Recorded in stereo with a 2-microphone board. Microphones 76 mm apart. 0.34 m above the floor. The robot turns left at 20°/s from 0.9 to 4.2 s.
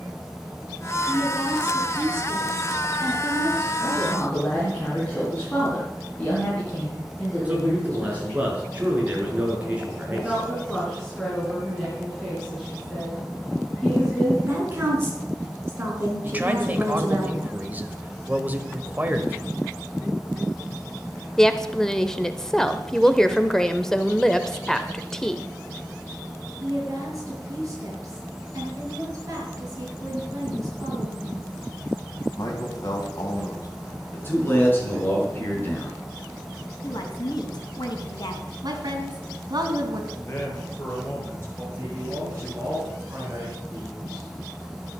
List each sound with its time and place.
1.1 s a woman speaking: 15° right, 3.5 m; by 3.7 s 65° right, 3.5 m
3.8 s a man speaking: 25° left (ahead or behind), 4.5 m; by 8.4 s 20° left (ahead or behind), 4.5 m
7.5 s a man speaking: 20° right (ahead or behind), 5 m
10.1 s a woman speaking: centre (ahead or behind), 4 m
14.4 s a woman speaking: 30° right (ahead or behind), 5 m
16.2 s a man speaking: 25° right (ahead or behind), 1.5 m
21.4 s a woman speaking: 5° left (ahead or behind), 0.8 m
26.6 s a woman speaking: 45° right (ahead or behind), 6.5 m
32.4 s a man speaking: 55° left (ahead or behind), 3 m
34.1 s a man speaking: 30° left (ahead or behind), 4.5 m
36.8 s a woman speaking: 60° left (ahead or behind), 3 m
38.6 s a woman speaking: 65° right (ahead or behind), 3 m
40.1 s a man speaking: 30° left (ahead or behind), 6.5 m
41.8 s a man speaking: 40° right (ahead or behind), 4.5 m